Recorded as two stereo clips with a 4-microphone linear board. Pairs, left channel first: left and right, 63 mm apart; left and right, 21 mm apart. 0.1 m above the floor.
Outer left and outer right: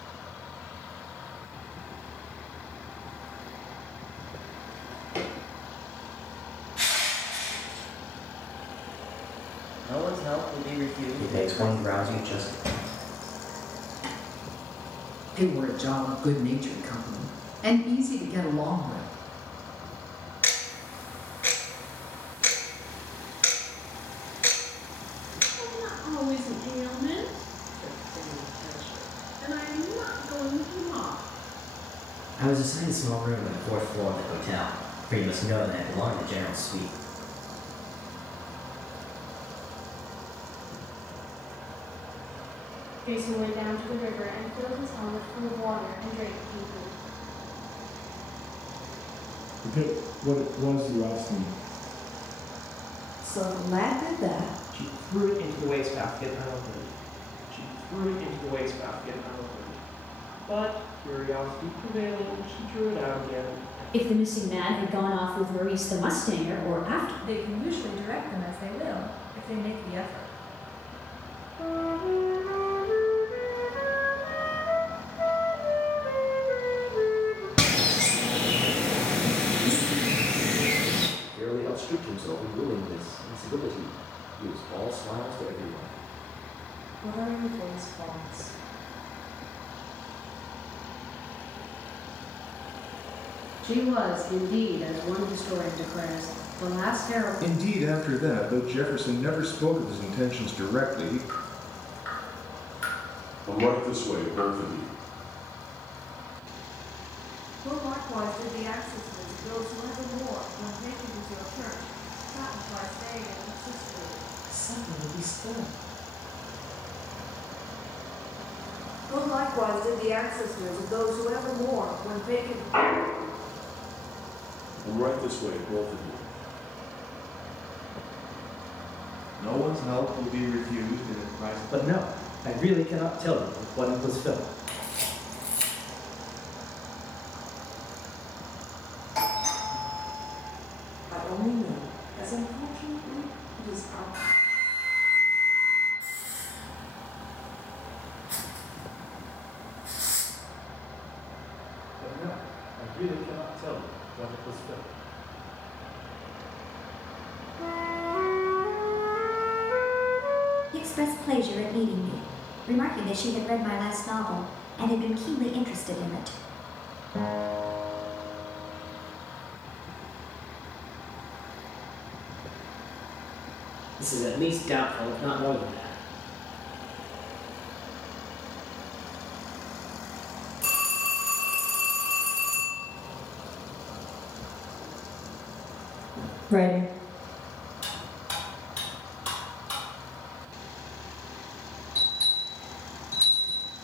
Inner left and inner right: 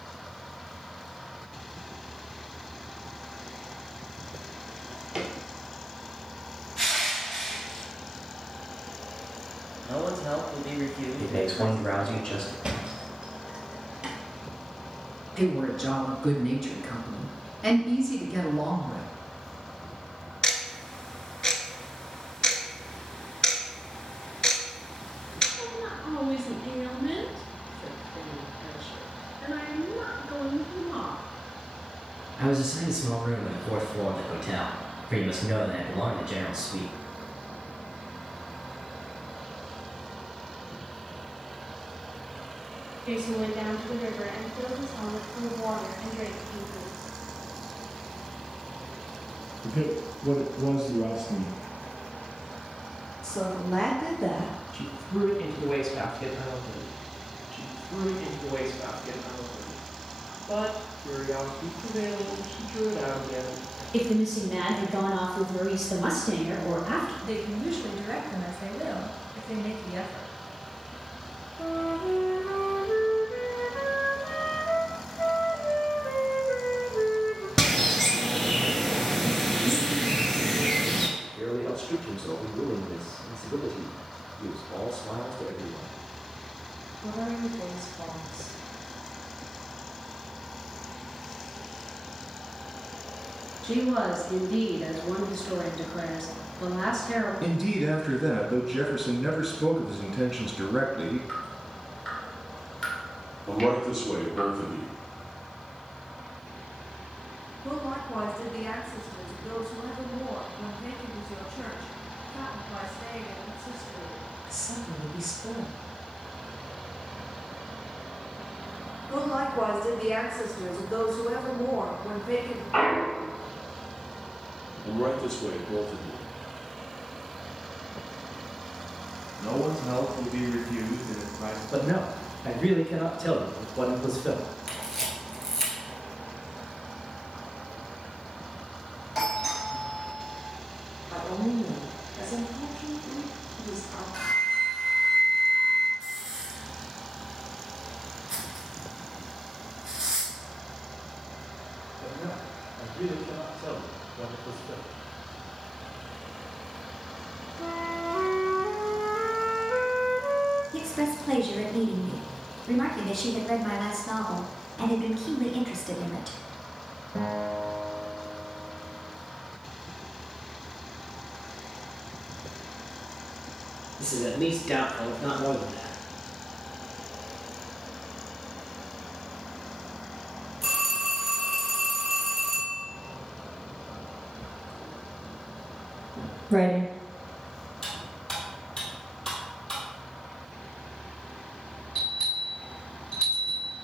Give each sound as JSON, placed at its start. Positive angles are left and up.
{"t": 4.7, "sound": "a drawer", "side_deg": -35, "distance_m": 1.0}
{"t": 6.8, "sound": "crushing", "side_deg": 15, "distance_m": 2.5}
{"t": 9.8, "sound": "a man speaking", "side_deg": 15, "distance_m": 1.4}
{"t": 11.2, "sound": "a man speaking", "side_deg": 50, "distance_m": 1.7}
{"t": 12.6, "sound": "a thud", "side_deg": -45, "distance_m": 1.3}
{"t": 15.4, "sound": "a woman speaking", "side_deg": 5, "distance_m": 1.2}
{"t": 20.4, "sound": "ticking", "side_deg": 35, "distance_m": 0.6}
{"t": 25.6, "sound": "a woman speaking", "side_deg": 10, "distance_m": 1.2}
{"t": 32.4, "sound": "a man speaking", "side_deg": -35, "distance_m": 2.0}
{"t": 43.0, "sound": "a woman speaking", "side_deg": -45, "distance_m": 1.9}
{"t": 49.6, "sound": "a man speaking", "side_deg": -20, "distance_m": 1.5}
{"t": 53.2, "sound": "a woman speaking", "side_deg": 25, "distance_m": 1.5}
{"t": 54.7, "sound": "a woman speaking", "side_deg": 25, "distance_m": 1.6}
{"t": 57.5, "sound": "a woman speaking", "side_deg": 10, "distance_m": 2.0}
{"t": 63.9, "sound": "a woman speaking", "side_deg": 0, "distance_m": 2.5}
{"t": 67.2, "sound": "a woman speaking", "side_deg": -20, "distance_m": 1.2}
{"t": 71.6, "sound": "a flute", "side_deg": 50, "distance_m": 1.0}
{"t": 77.6, "sound": "a bird", "side_deg": 15, "distance_m": 0.7}
{"t": 81.2, "sound": "a man speaking", "side_deg": 25, "distance_m": 1.4}
{"t": 87.0, "sound": "a woman speaking", "side_deg": 45, "distance_m": 2.0}
{"t": 93.6, "sound": "a woman speaking", "side_deg": 25, "distance_m": 1.4}
{"t": 97.4, "sound": "a man speaking", "side_deg": -5, "distance_m": 1.3}
{"t": 101.3, "sound": "dripping", "side_deg": 30, "distance_m": 1.9}
{"t": 103.5, "sound": "a man speaking", "side_deg": -10, "distance_m": 1.8}
{"t": 107.6, "sound": "a woman speaking", "side_deg": 25, "distance_m": 2.0}
{"t": 114.5, "sound": "a woman speaking", "side_deg": 15, "distance_m": 1.4}
{"t": 119.1, "sound": "a woman speaking", "side_deg": 25, "distance_m": 1.4}
{"t": 122.7, "sound": "a clunk", "side_deg": 50, "distance_m": 1.4}
{"t": 124.8, "sound": "a man speaking", "side_deg": 30, "distance_m": 1.6}
{"t": 129.4, "sound": "a man speaking", "side_deg": -5, "distance_m": 1.5}
{"t": 131.7, "sound": "a man speaking", "side_deg": 15, "distance_m": 1.2}
{"t": 134.7, "sound": "a camera shutter", "side_deg": 15, "distance_m": 1.3}
{"t": 139.2, "sound": "a doorbell", "side_deg": 5, "distance_m": 1.9}
{"t": 141.1, "sound": "a woman speaking", "side_deg": 35, "distance_m": 1.8}
{"t": 144.1, "sound": "a flute", "side_deg": 40, "distance_m": 1.8}
{"t": 146.0, "sound": "a hiss", "side_deg": -20, "distance_m": 1.4}
{"t": 152.0, "sound": "a man speaking", "side_deg": -10, "distance_m": 2.0}
{"t": 157.6, "sound": "a flute", "side_deg": -30, "distance_m": 0.6}
{"t": 160.7, "sound": "a woman speaking", "side_deg": 5, "distance_m": 1.1}
{"t": 167.2, "sound": "a guitar", "side_deg": 5, "distance_m": 1.1}
{"t": 174.0, "sound": "a man speaking", "side_deg": 45, "distance_m": 1.5}
{"t": 180.6, "sound": "a phone ringing", "side_deg": 0, "distance_m": 1.7}
{"t": 184.4, "sound": "writing", "side_deg": 5, "distance_m": 1.1}
{"t": 187.8, "sound": "cutlery clinking", "side_deg": 25, "distance_m": 2.0}
{"t": 191.9, "sound": "a bell", "side_deg": 40, "distance_m": 2.0}